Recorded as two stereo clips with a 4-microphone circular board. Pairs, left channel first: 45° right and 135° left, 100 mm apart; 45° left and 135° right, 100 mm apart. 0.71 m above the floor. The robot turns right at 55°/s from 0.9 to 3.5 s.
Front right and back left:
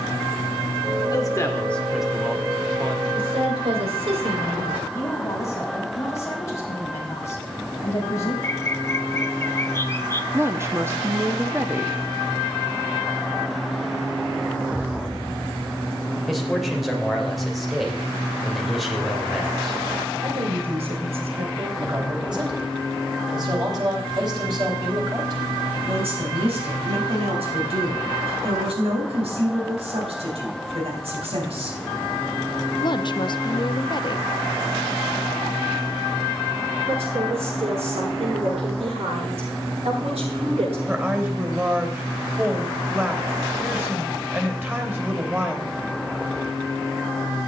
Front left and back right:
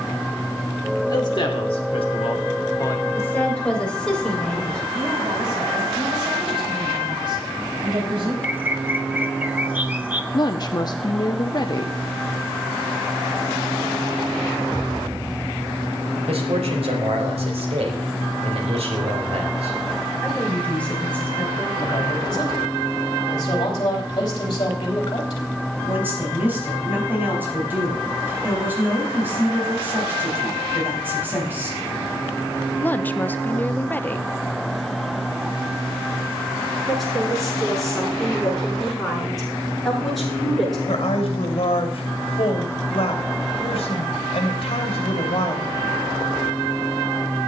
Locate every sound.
1.1 s a man speaking: straight ahead, 2.5 m; by 3.0 s 105° left, 2.5 m
3.1 s a woman speaking: 105° left, 3.5 m; by 4.8 s 125° left, 3.5 m
4.9 s a woman speaking: 105° right, 5 m
8.4 s a bird: 75° right, 0.6 m
10.3 s a woman speaking: 75° left, 0.8 m
14.7 s an explosion: 155° right, 1.3 m
16.3 s a man speaking: 135° right, 3 m
20.2 s a woman speaking: 120° left, 3 m
21.8 s a man speaking: 90° left, 4 m
25.9 s a woman speaking: 155° left, 4.5 m
32.8 s a woman speaking: 25° right, 0.7 m
36.9 s a woman speaking: 135° left, 8.5 m
40.9 s a woman speaking: 65° left, 2.5 m